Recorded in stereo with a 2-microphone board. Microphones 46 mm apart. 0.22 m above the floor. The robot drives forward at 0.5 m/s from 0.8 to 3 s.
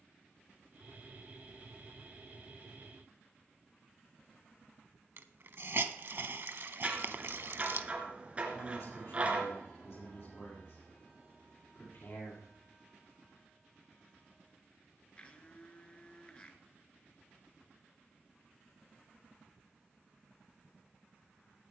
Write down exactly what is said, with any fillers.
Means control using these words. Prepare.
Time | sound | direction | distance
5.2 | a hiss | 55° right (ahead or behind) | 0.6 m
6.8 | scissors | 30° right (ahead or behind) | 2.5 m
8.5 | a man speaking | 65° left (ahead or behind) | 6 m
15.2 | a blender | 25° left (ahead or behind) | 1.2 m